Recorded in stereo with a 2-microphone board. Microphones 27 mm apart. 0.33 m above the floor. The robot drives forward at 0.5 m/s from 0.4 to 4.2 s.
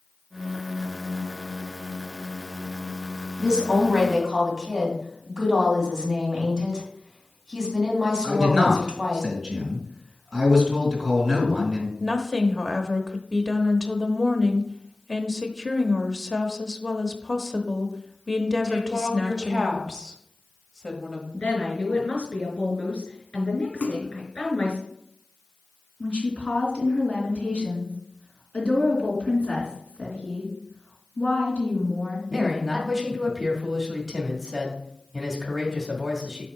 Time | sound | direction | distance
3.4 | a woman speaking | 25° right (ahead or behind) | 2.5 m
8.2 | a man speaking | 20° right (ahead or behind) | 3.5 m
12.0 | a woman speaking | 5° left (ahead or behind) | 0.9 m
18.6 | a woman speaking | 10° left (ahead or behind) | 1.6 m
21.3 | a woman speaking | 50° left (ahead or behind) | 4.5 m
23.8 | a splash | 65° left (ahead or behind) | 1.1 m
26.0 | a woman speaking | 60° left (ahead or behind) | 3 m
32.3 | a man speaking | 10° right (ahead or behind) | 2.0 m